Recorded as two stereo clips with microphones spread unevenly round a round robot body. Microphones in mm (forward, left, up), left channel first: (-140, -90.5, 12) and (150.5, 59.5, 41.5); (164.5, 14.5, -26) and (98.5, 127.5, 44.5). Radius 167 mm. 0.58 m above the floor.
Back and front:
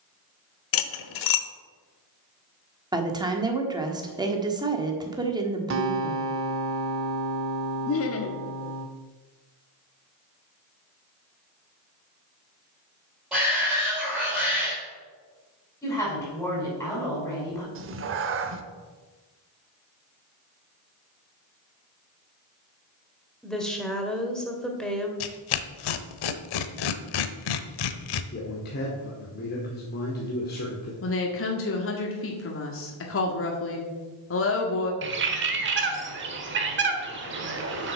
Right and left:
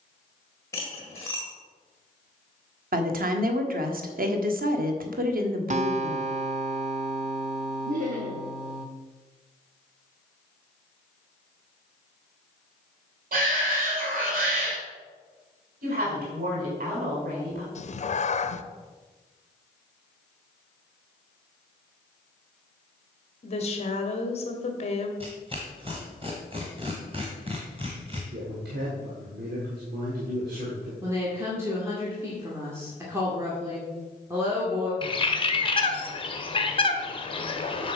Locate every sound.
0.7 s cutlery clinking: 130° right, 1.0 m
2.9 s a woman speaking: 105° left, 1.5 m
5.7 s a guitar: 80° left, 1.1 m
7.9 s laughter: 175° left, 0.9 m
13.3 s a shout: 120° left, 4.5 m
15.8 s a woman speaking: 125° left, 5 m
17.8 s a cat meowing: 25° right, 0.8 m
23.4 s a woman speaking: 65° right, 1.9 m
25.2 s tearing paper: 175° right, 0.8 m
28.3 s a man speaking: 155° left, 1.8 m
31.0 s a woman speaking: 140° right, 1.6 m
35.0 s a bird: 30° right, 1.5 m